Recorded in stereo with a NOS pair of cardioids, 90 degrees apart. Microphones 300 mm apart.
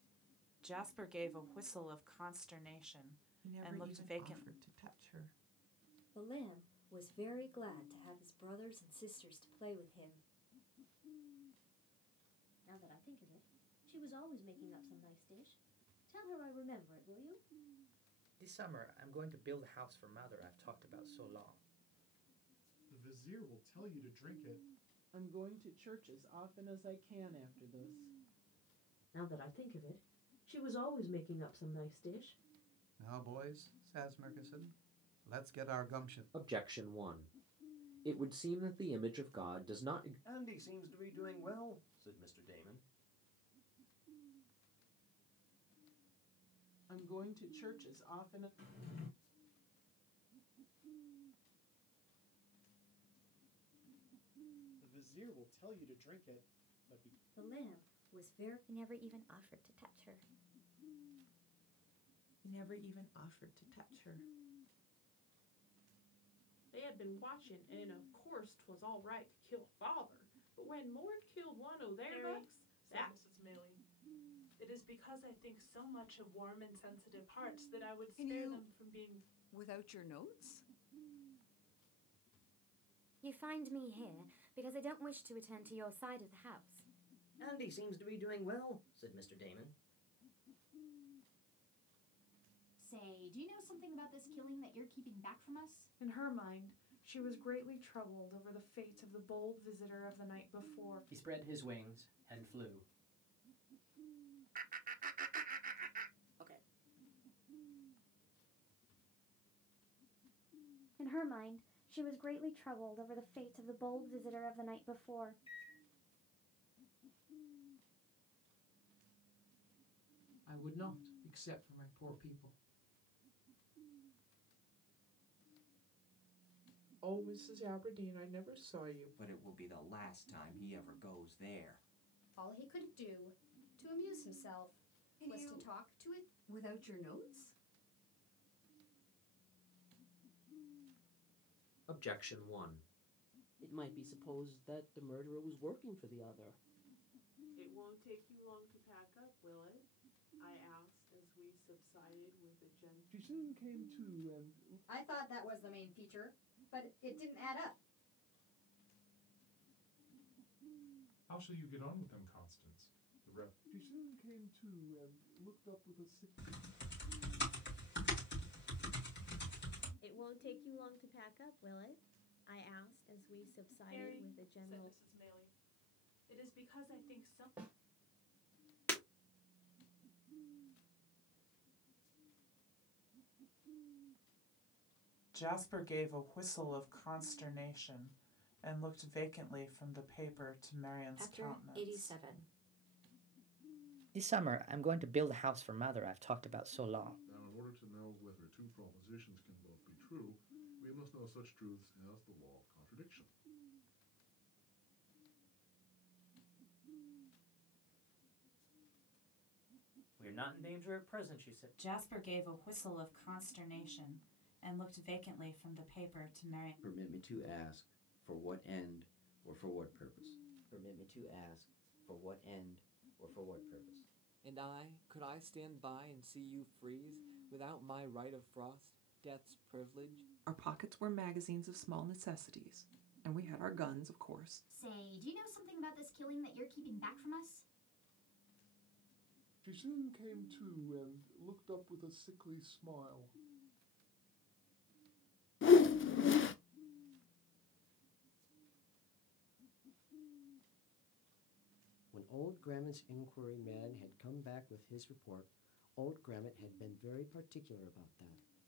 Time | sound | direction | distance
0.6 | a woman speaking | straight ahead | 1.2 m
3.4 | a woman speaking | 50° right | 1.2 m
6.2 | a woman speaking | 15° left | 2 m
12.7 | a woman speaking | 30° left | 2.5 m
18.4 | a man speaking | 35° right | 1.3 m
22.9 | a man speaking | 55° left | 3.5 m
25.1 | a woman speaking | 25° right | 0.8 m
29.1 | a woman speaking | 40° left | 1.7 m
33.0 | a man speaking | 70° right | 1.0 m
36.3 | a man speaking | 15° right | 0.9 m
40.2 | a man speaking | 10° left | 2 m
46.9 | a woman speaking | 10° left | 2.5 m
48.6 | a drawer | 35° left | 3 m
54.8 | a man speaking | 20° left | 2 m
57.4 | a woman speaking | 35° left | 2.5 m
58.7 | a woman speaking | 5° right | 1.2 m
62.4 | a woman speaking | 45° left | 1.6 m
66.7 | a woman speaking | 40° left | 1.9 m
72.1 | a woman speaking | 40° left | 4 m
78.2 | a woman speaking | 65° left | 0.6 m
83.2 | a woman speaking | 5° right | 1.1 m
87.4 | a man speaking | 35° left | 1.9 m
92.8 | a woman speaking | 25° left | 2.5 m
96.0 | a woman speaking | 60° left | 1.9 m
101.1 | a man speaking | 10° right | 3 m
104.5 | laughter | 30° right | 1.1 m
111.0 | a woman speaking | 5° left | 0.9 m
115.5 | a microwave | 20° left | 1.5 m
120.5 | a woman speaking | 50° left | 3.5 m
127.0 | a woman speaking | 15° right | 1.6 m
129.2 | a man speaking | 35° left | 2 m
132.4 | a woman speaking | 65° left | 1.9 m
135.2 | a woman speaking | 45° left | 3 m
141.9 | a man speaking | 50° left | 1.8 m
143.6 | a woman speaking | 5° left | 0.8 m
147.6 | a woman speaking | 55° left | 3 m
153.1 | a man speaking | 25° right | 0.8 m
154.9 | a woman speaking | 70° left | 2 m
161.3 | a man speaking | 65° left | 2.5 m
163.7 | a man speaking | 25° left | 1.8 m
166.4 | typing on a keyboard | 35° left | 3.5 m
170.0 | a woman speaking | 40° left | 1.0 m
173.9 | a woman speaking | 60° left | 2.5 m
177.6 | a snare drum | 5° right | 2.5 m
178.9 | breaking glass | 10° left | 2.5 m
185.3 | a woman speaking | 10° left | 2.5 m
191.2 | a woman speaking | 15° right | 1.4 m
194.2 | a man speaking | 25° right | 0.7 m
197.3 | a man speaking | 50° left | 3.5 m
210.2 | a man speaking | 5° left | 2 m
211.8 | a woman speaking | 25° left | 3.5 m
216.8 | a man speaking | 40° left | 1.1 m
220.7 | a man speaking | 25° left | 1.8 m
224.4 | a man speaking | 20° right | 0.8 m
230.5 | a woman speaking | 65° right | 0.7 m
234.7 | a woman speaking | 45° left | 4.5 m
239.6 | a man speaking | 15° right | 1.1 m
245.6 | a whoosh | 40° left | 0.6 m
252.1 | a man speaking | 70° left | 0.8 m